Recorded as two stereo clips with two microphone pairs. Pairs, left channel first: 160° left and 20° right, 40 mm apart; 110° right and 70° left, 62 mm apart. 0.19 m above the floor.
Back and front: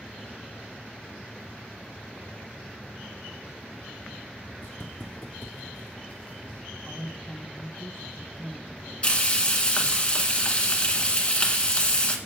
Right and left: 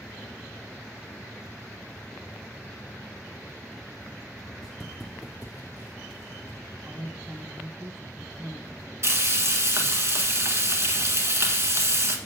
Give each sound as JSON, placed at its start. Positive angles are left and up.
{"t": 4.6, "sound": "footsteps", "azimuth_deg": 180, "distance_m": 1.2}
{"t": 6.8, "sound": "a man speaking", "azimuth_deg": 125, "distance_m": 1.0}
{"t": 9.0, "sound": "frying", "azimuth_deg": 105, "distance_m": 1.7}